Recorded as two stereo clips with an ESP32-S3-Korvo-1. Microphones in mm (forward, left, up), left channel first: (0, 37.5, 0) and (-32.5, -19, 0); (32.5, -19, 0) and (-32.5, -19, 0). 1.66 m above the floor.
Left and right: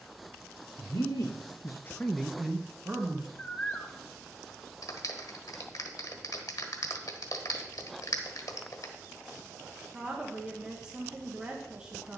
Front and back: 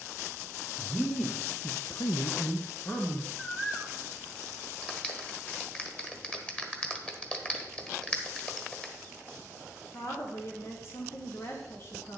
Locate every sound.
0.8 s a man speaking: 85° left, 1.2 m; by 3.3 s 60° right, 1.7 m
3.4 s a bird: 65° left, 0.9 m
4.8 s a clap: 75° left, 1.3 m
9.9 s a woman speaking: 45° right, 1.4 m